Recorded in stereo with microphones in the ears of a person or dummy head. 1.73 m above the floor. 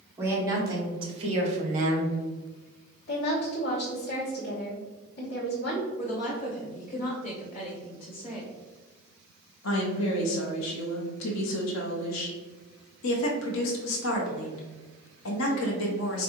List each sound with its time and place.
0.2 s a woman speaking: 20° right (ahead or behind), 1.9 m; by 2.2 s 60° right (ahead or behind), 1.5 m
3.1 s a woman speaking: 75° left (ahead or behind), 1.3 m
6.0 s a woman speaking: 50° left (ahead or behind), 1.3 m
9.6 s a woman speaking: 85° left, 1.2 m
13.0 s a woman speaking: 80° left, 1.2 m